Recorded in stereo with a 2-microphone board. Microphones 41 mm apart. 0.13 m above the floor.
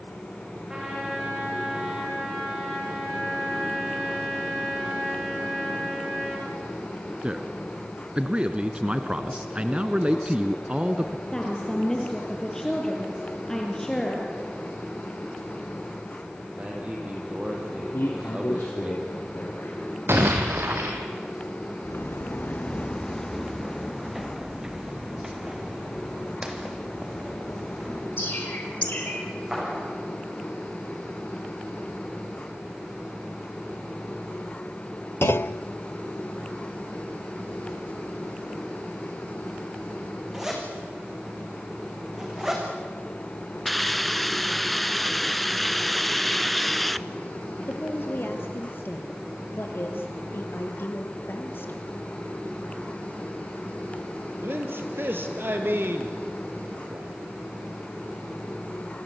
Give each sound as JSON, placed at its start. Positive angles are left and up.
{"t": 0.7, "sound": "a trumpet", "side_deg": -20, "distance_m": 8.5}
{"t": 7.2, "sound": "a man speaking", "side_deg": -30, "distance_m": 1.1}
{"t": 11.3, "sound": "a woman speaking", "side_deg": 10, "distance_m": 3.5}
{"t": 16.6, "sound": "a man speaking", "side_deg": -35, "distance_m": 5.5}
{"t": 17.9, "sound": "a man speaking", "side_deg": 60, "distance_m": 4.5}
{"t": 20.1, "sound": "an explosion", "side_deg": -75, "distance_m": 2.5}
{"t": 21.8, "sound": "footsteps", "side_deg": 70, "distance_m": 1.2}
{"t": 28.2, "sound": "a bird", "side_deg": 65, "distance_m": 4.0}
{"t": 29.5, "sound": "a clap", "side_deg": -10, "distance_m": 7.0}
{"t": 35.2, "sound": "a clunk", "side_deg": 75, "distance_m": 0.6}
{"t": 40.3, "sound": "a zipper", "side_deg": -10, "distance_m": 4.5}
{"t": 43.6, "sound": "a hiss", "side_deg": 5, "distance_m": 0.5}
{"t": 47.7, "sound": "a woman speaking", "side_deg": 65, "distance_m": 3.5}
{"t": 54.4, "sound": "a man speaking", "side_deg": -65, "distance_m": 2.5}